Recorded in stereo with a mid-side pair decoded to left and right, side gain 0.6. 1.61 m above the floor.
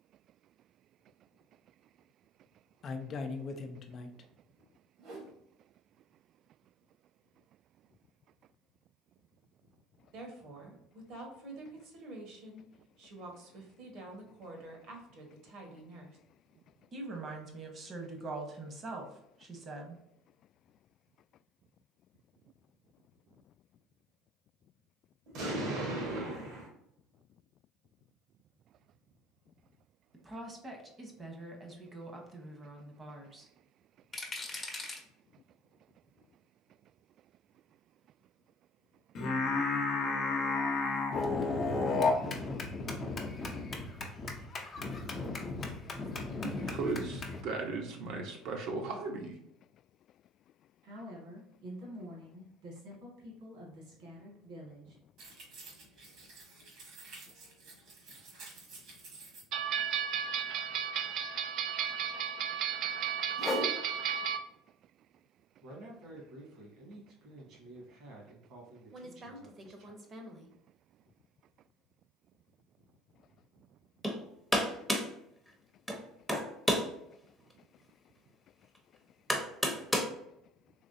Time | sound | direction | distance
2.8 | a man speaking | 45° left | 0.5 m
5.0 | a whoosh | 60° right | 1.3 m
10.1 | a woman speaking | 65° right | 1.3 m
16.9 | a woman speaking | 40° right | 1.1 m
25.3 | an explosion | 70° right | 1.4 m
30.1 | a woman speaking | 25° right | 1.0 m
34.1 | a rattle | 25° left | 0.9 m
39.1 | singing | 50° left | 0.9 m
41.1 | a bell | 35° left | 0.7 m
46.4 | a man speaking | 65° right | 1.0 m
50.8 | a woman speaking | 70° right | 1.8 m
55.2 | keys jangling | 65° right | 1.6 m
59.5 | a bell | 65° right | 0.5 m
63.4 | a whoosh | 40° left | 1.2 m
65.6 | a man speaking | 60° right | 1.5 m
68.9 | a woman speaking | 35° right | 0.9 m
74.0 | hammering | 5° right | 0.9 m